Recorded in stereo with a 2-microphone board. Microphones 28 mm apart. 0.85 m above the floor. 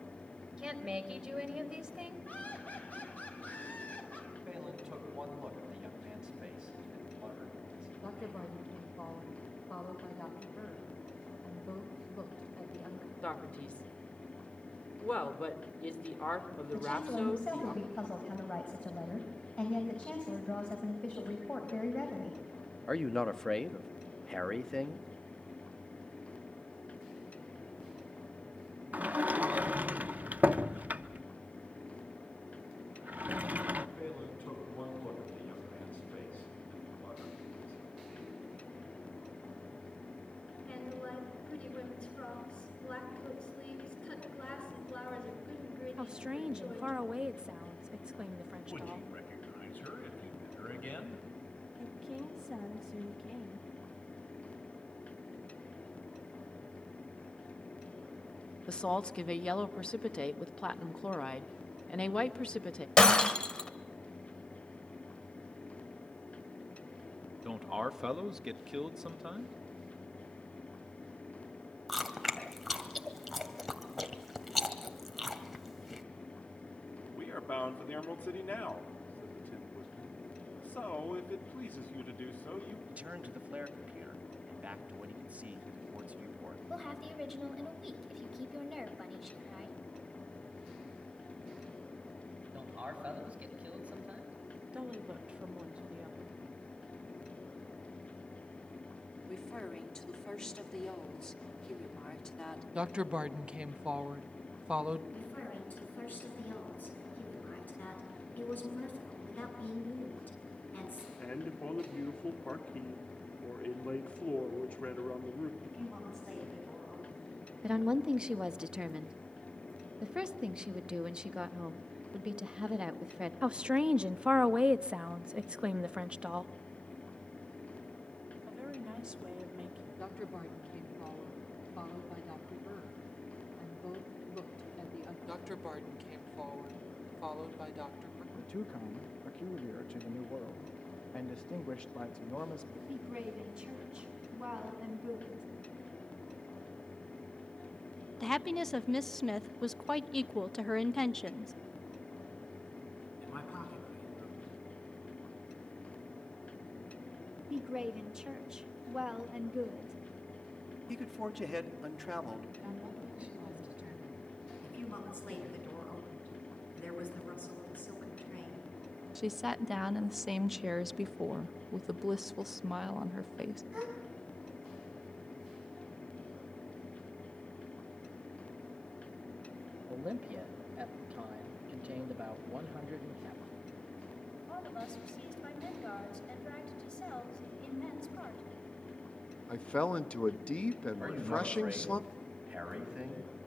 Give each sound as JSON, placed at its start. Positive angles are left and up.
{"t": 0.6, "sound": "a woman speaking", "side_deg": -25, "distance_m": 4.0}
{"t": 2.2, "sound": "laughter", "side_deg": 65, "distance_m": 6.0}
{"t": 4.5, "sound": "a man speaking", "side_deg": -25, "distance_m": 6.5}
{"t": 8.0, "sound": "a woman speaking", "side_deg": 50, "distance_m": 3.5}
{"t": 13.2, "sound": "a man speaking", "side_deg": 50, "distance_m": 2.0}
{"t": 16.7, "sound": "a woman speaking", "side_deg": 55, "distance_m": 4.5}
{"t": 22.9, "sound": "a man speaking", "side_deg": 20, "distance_m": 0.9}
{"t": 28.9, "sound": "a sliding door", "side_deg": -70, "distance_m": 0.7}
{"t": 34.0, "sound": "a man speaking", "side_deg": 70, "distance_m": 9.5}
{"t": 40.6, "sound": "a woman speaking", "side_deg": 50, "distance_m": 9.5}
{"t": 46.0, "sound": "a woman speaking", "side_deg": -35, "distance_m": 0.8}
{"t": 48.7, "sound": "a man speaking", "side_deg": 70, "distance_m": 4.0}
{"t": 51.8, "sound": "a woman speaking", "side_deg": 15, "distance_m": 1.2}
{"t": 58.7, "sound": "a woman speaking", "side_deg": 30, "distance_m": 1.0}
{"t": 63.0, "sound": "breaking glass", "side_deg": 30, "distance_m": 1.9}
{"t": 67.5, "sound": "a man speaking", "side_deg": -20, "distance_m": 1.0}
{"t": 71.9, "sound": "chewing", "side_deg": 0, "distance_m": 2.0}
{"t": 77.1, "sound": "a man speaking", "side_deg": 70, "distance_m": 2.0}
{"t": 82.9, "sound": "a man speaking", "side_deg": -60, "distance_m": 1.9}
{"t": 86.7, "sound": "a woman speaking", "side_deg": 0, "distance_m": 4.0}
{"t": 92.5, "sound": "a man speaking", "side_deg": -45, "distance_m": 6.5}
{"t": 94.7, "sound": "a woman speaking", "side_deg": -40, "distance_m": 1.5}
{"t": 99.3, "sound": "a woman speaking", "side_deg": 25, "distance_m": 2.5}
{"t": 102.8, "sound": "a woman speaking", "side_deg": -40, "distance_m": 1.1}
{"t": 105.1, "sound": "a woman speaking", "side_deg": 80, "distance_m": 9.0}
{"t": 111.2, "sound": "a man speaking", "side_deg": 50, "distance_m": 2.5}
{"t": 115.6, "sound": "a woman speaking", "side_deg": 10, "distance_m": 7.5}
{"t": 117.6, "sound": "a woman speaking", "side_deg": -35, "distance_m": 1.2}
{"t": 123.4, "sound": "a woman speaking", "side_deg": -40, "distance_m": 0.7}
{"t": 128.5, "sound": "a woman speaking", "side_deg": -35, "distance_m": 2.0}
{"t": 130.0, "sound": "a woman speaking", "side_deg": 45, "distance_m": 2.0}
{"t": 135.3, "sound": "a woman speaking", "side_deg": -5, "distance_m": 1.7}
{"t": 138.3, "sound": "a man speaking", "side_deg": 35, "distance_m": 0.7}
{"t": 142.9, "sound": "a woman speaking", "side_deg": -25, "distance_m": 7.0}
{"t": 148.2, "sound": "a woman speaking", "side_deg": 10, "distance_m": 0.6}
{"t": 153.2, "sound": "a man speaking", "side_deg": 85, "distance_m": 7.0}
{"t": 157.5, "sound": "a woman speaking", "side_deg": -25, "distance_m": 1.1}
{"t": 160.9, "sound": "a man speaking", "side_deg": -5, "distance_m": 1.7}
{"t": 162.6, "sound": "a woman speaking", "side_deg": -45, "distance_m": 6.5}
{"t": 164.6, "sound": "a woman speaking", "side_deg": 85, "distance_m": 8.5}
{"t": 169.2, "sound": "a woman speaking", "side_deg": -15, "distance_m": 0.6}
{"t": 173.7, "sound": "a gasp", "side_deg": -25, "distance_m": 6.5}
{"t": 179.9, "sound": "a man speaking", "side_deg": -50, "distance_m": 1.0}
{"t": 184.5, "sound": "a woman speaking", "side_deg": 45, "distance_m": 5.0}
{"t": 189.5, "sound": "a man speaking", "side_deg": 40, "distance_m": 1.0}
{"t": 191.0, "sound": "a man speaking", "side_deg": -30, "distance_m": 5.5}